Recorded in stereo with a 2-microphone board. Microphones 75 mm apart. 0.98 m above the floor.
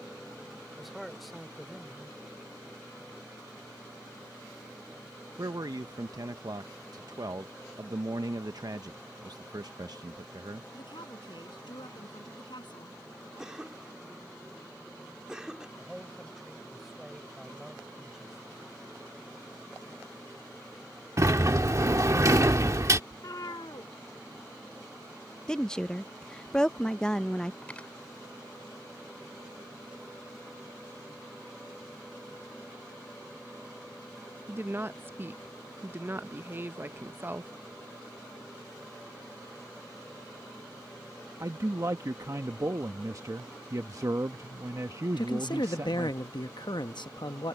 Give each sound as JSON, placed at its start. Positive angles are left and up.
{"t": 0.8, "sound": "a man speaking", "side_deg": 0}
{"t": 5.4, "sound": "a man speaking", "side_deg": -60}
{"t": 10.7, "sound": "a woman speaking", "side_deg": 85}
{"t": 13.4, "sound": "a cough", "side_deg": -10}
{"t": 15.8, "sound": "a man speaking", "side_deg": -5}
{"t": 21.2, "sound": "a sliding door", "side_deg": -45}
{"t": 23.1, "sound": "a cat meowing", "side_deg": 60}
{"t": 25.5, "sound": "a woman speaking", "side_deg": 10}
{"t": 27.6, "sound": "cutlery clinking", "side_deg": 15}
{"t": 34.5, "sound": "a woman speaking", "side_deg": -30}
{"t": 41.4, "sound": "a man speaking", "side_deg": -45}
{"t": 45.2, "sound": "a man speaking", "side_deg": 80}